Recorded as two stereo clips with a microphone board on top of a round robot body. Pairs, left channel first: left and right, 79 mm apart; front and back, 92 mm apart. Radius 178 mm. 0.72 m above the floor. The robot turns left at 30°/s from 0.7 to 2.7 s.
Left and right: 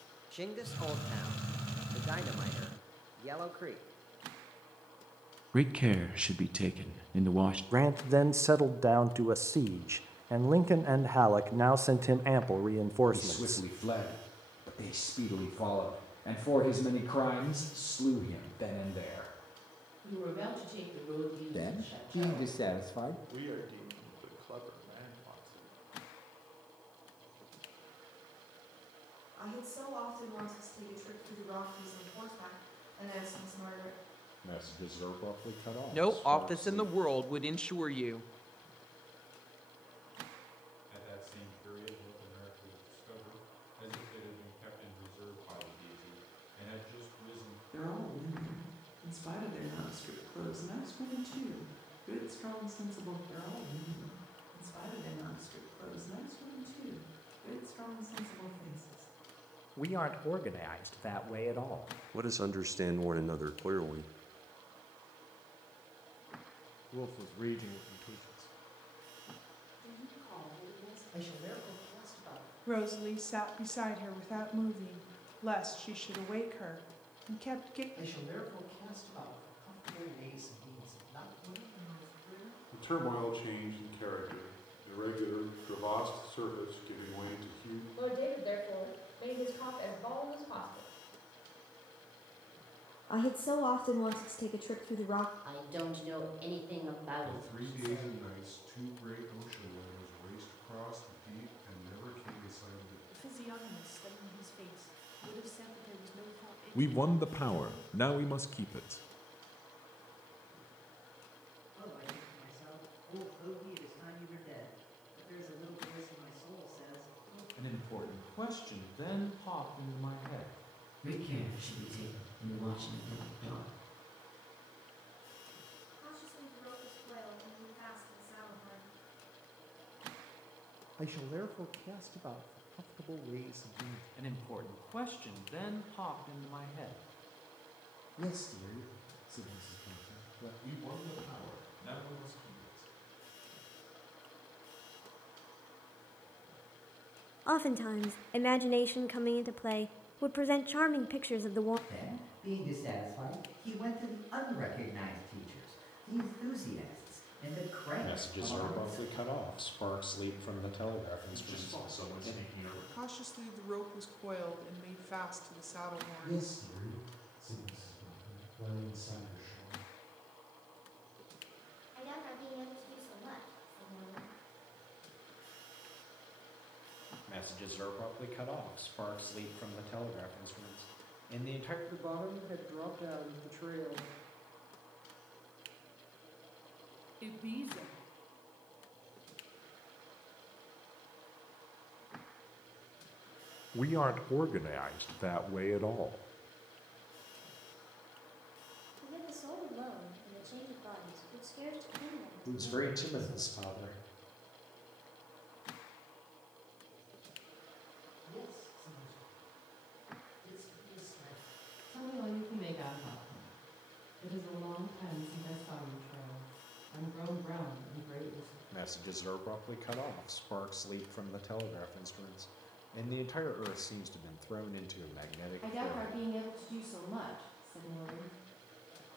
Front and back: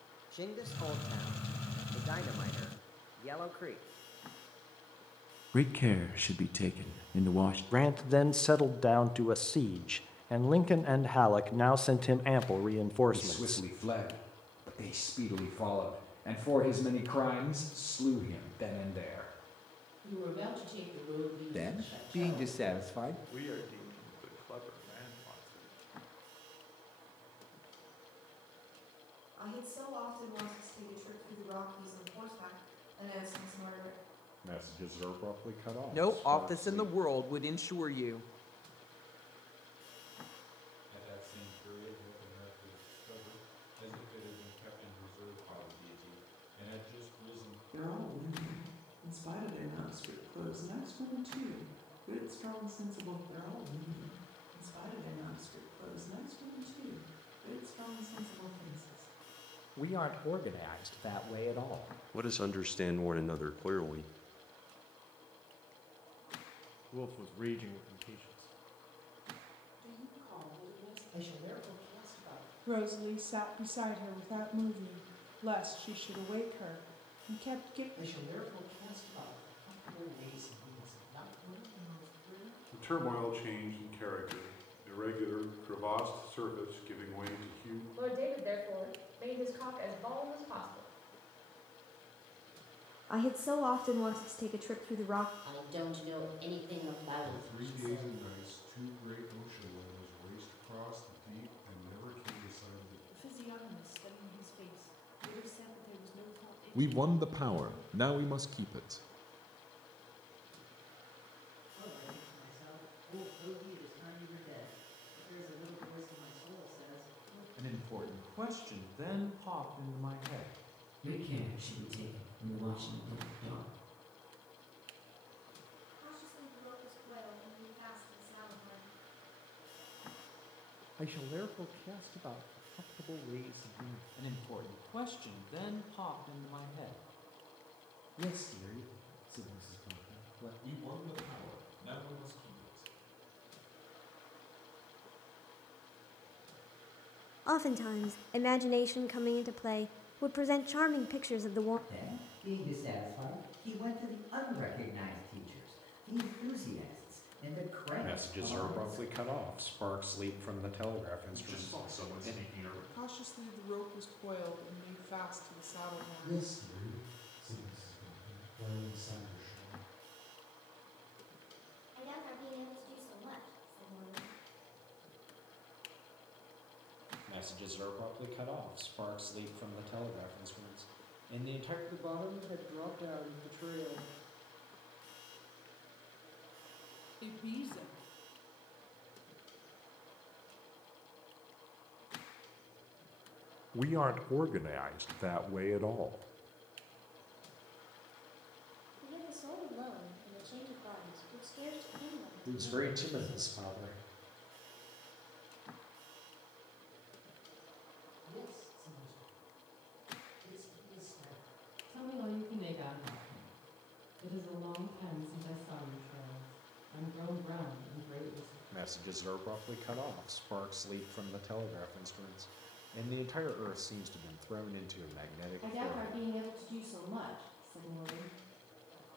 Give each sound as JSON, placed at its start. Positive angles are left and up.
{"t": 0.3, "sound": "a man speaking", "azimuth_deg": 5, "distance_m": 1.2}
{"t": 5.5, "sound": "a man speaking", "azimuth_deg": -30, "distance_m": 0.9}
{"t": 7.7, "sound": "a man speaking", "azimuth_deg": -75, "distance_m": 0.8}
{"t": 13.1, "sound": "a man speaking", "azimuth_deg": 60, "distance_m": 1.5}
{"t": 20.0, "sound": "a woman speaking", "azimuth_deg": -155, "distance_m": 7.0}
{"t": 21.5, "sound": "a man speaking", "azimuth_deg": 85, "distance_m": 1.6}
{"t": 23.3, "sound": "a man speaking", "azimuth_deg": -70, "distance_m": 1.8}
{"t": 29.4, "sound": "a woman speaking", "azimuth_deg": -140, "distance_m": 6.5}
{"t": 34.4, "sound": "a man speaking", "azimuth_deg": 120, "distance_m": 1.1}
{"t": 35.9, "sound": "a woman speaking", "azimuth_deg": 20, "distance_m": 0.7}
{"t": 40.9, "sound": "a man speaking", "azimuth_deg": -170, "distance_m": 8.0}
{"t": 47.7, "sound": "a woman speaking", "azimuth_deg": 180, "distance_m": 3.0}
{"t": 53.3, "sound": "a woman speaking", "azimuth_deg": 160, "distance_m": 5.5}
{"t": 59.8, "sound": "a man speaking", "azimuth_deg": 30, "distance_m": 1.4}
{"t": 62.1, "sound": "a man speaking", "azimuth_deg": -75, "distance_m": 0.9}
{"t": 66.9, "sound": "a man speaking", "azimuth_deg": 65, "distance_m": 1.1}
{"t": 69.8, "sound": "a woman speaking", "azimuth_deg": 155, "distance_m": 4.0}
{"t": 71.1, "sound": "a man speaking", "azimuth_deg": -175, "distance_m": 4.0}
{"t": 72.7, "sound": "a woman speaking", "azimuth_deg": 175, "distance_m": 2.0}
{"t": 78.0, "sound": "a man speaking", "azimuth_deg": 170, "distance_m": 6.5}
{"t": 81.4, "sound": "a woman speaking", "azimuth_deg": -165, "distance_m": 9.0}
{"t": 82.7, "sound": "a man speaking", "azimuth_deg": 70, "distance_m": 2.5}
{"t": 88.0, "sound": "a woman speaking", "azimuth_deg": 115, "distance_m": 4.0}
{"t": 93.1, "sound": "a woman speaking", "azimuth_deg": 95, "distance_m": 1.1}
{"t": 95.5, "sound": "a woman speaking", "azimuth_deg": -160, "distance_m": 3.5}
{"t": 97.2, "sound": "a man speaking", "azimuth_deg": -175, "distance_m": 5.5}
{"t": 103.1, "sound": "a woman speaking", "azimuth_deg": 5, "distance_m": 2.5}
{"t": 106.8, "sound": "a man speaking", "azimuth_deg": 145, "distance_m": 0.8}
{"t": 111.8, "sound": "a man speaking", "azimuth_deg": 175, "distance_m": 8.5}
{"t": 117.6, "sound": "a man speaking", "azimuth_deg": 125, "distance_m": 2.0}
{"t": 121.0, "sound": "a man speaking", "azimuth_deg": -165, "distance_m": 8.0}
{"t": 126.0, "sound": "a woman speaking", "azimuth_deg": 180, "distance_m": 8.0}
{"t": 131.0, "sound": "a man speaking", "azimuth_deg": -125, "distance_m": 1.1}
{"t": 134.2, "sound": "a man speaking", "azimuth_deg": 25, "distance_m": 1.9}
{"t": 138.2, "sound": "a man speaking", "azimuth_deg": 70, "distance_m": 1.7}
{"t": 140.6, "sound": "a man speaking", "azimuth_deg": 170, "distance_m": 6.5}
{"t": 147.5, "sound": "a woman speaking", "azimuth_deg": 40, "distance_m": 0.7}
{"t": 151.9, "sound": "a man speaking", "azimuth_deg": -175, "distance_m": 7.0}
{"t": 158.0, "sound": "a man speaking", "azimuth_deg": 110, "distance_m": 1.9}
{"t": 161.3, "sound": "a man speaking", "azimuth_deg": 120, "distance_m": 4.0}
{"t": 162.9, "sound": "a woman speaking", "azimuth_deg": 5, "distance_m": 1.9}
{"t": 166.2, "sound": "a man speaking", "azimuth_deg": -140, "distance_m": 3.5}
{"t": 171.9, "sound": "a woman speaking", "azimuth_deg": -165, "distance_m": 6.5}
{"t": 177.3, "sound": "a man speaking", "azimuth_deg": 165, "distance_m": 1.9}
{"t": 181.9, "sound": "a woman speaking", "azimuth_deg": -140, "distance_m": 2.0}
{"t": 187.2, "sound": "a woman speaking", "azimuth_deg": -20, "distance_m": 2.0}
{"t": 193.7, "sound": "a man speaking", "azimuth_deg": 140, "distance_m": 1.1}
{"t": 199.0, "sound": "a woman speaking", "azimuth_deg": -140, "distance_m": 3.0}
{"t": 202.4, "sound": "a man speaking", "azimuth_deg": 135, "distance_m": 2.5}
{"t": 208.2, "sound": "a man speaking", "azimuth_deg": -150, "distance_m": 8.0}
{"t": 211.9, "sound": "a woman speaking", "azimuth_deg": -175, "distance_m": 6.5}
{"t": 218.7, "sound": "a man speaking", "azimuth_deg": 130, "distance_m": 1.3}
{"t": 225.6, "sound": "a woman speaking", "azimuth_deg": 175, "distance_m": 2.5}